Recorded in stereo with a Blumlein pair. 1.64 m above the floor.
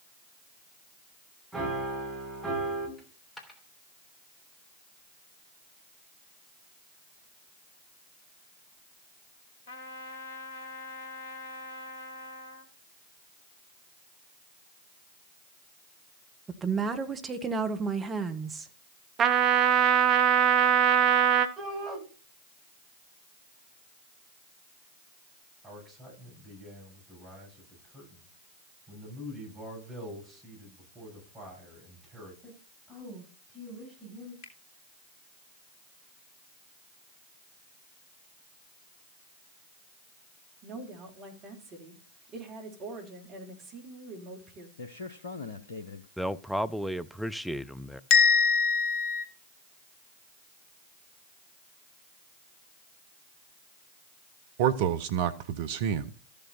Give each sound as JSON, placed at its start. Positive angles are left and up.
{"t": 1.5, "sound": "a piano", "azimuth_deg": -10, "distance_m": 6.5}
{"t": 3.0, "sound": "a dropped coin", "azimuth_deg": 5, "distance_m": 3.0}
{"t": 9.7, "sound": "a trumpet", "azimuth_deg": 60, "distance_m": 1.9}
{"t": 16.5, "sound": "a woman speaking", "azimuth_deg": -15, "distance_m": 1.5}
{"t": 19.2, "sound": "a trumpet", "azimuth_deg": -25, "distance_m": 0.9}
{"t": 21.6, "sound": "a shout", "azimuth_deg": -5, "distance_m": 10.0}
{"t": 25.6, "sound": "a man speaking", "azimuth_deg": -20, "distance_m": 8.0}
{"t": 32.4, "sound": "a woman speaking", "azimuth_deg": -10, "distance_m": 8.5}
{"t": 34.4, "sound": "a finger snap", "azimuth_deg": 45, "distance_m": 2.5}
{"t": 40.6, "sound": "a woman speaking", "azimuth_deg": -30, "distance_m": 3.5}
{"t": 44.8, "sound": "a man speaking", "azimuth_deg": 65, "distance_m": 0.9}
{"t": 46.2, "sound": "a man speaking", "azimuth_deg": 0, "distance_m": 0.6}
{"t": 48.1, "sound": "a bell", "azimuth_deg": 35, "distance_m": 1.1}
{"t": 54.6, "sound": "a man speaking", "azimuth_deg": -50, "distance_m": 0.7}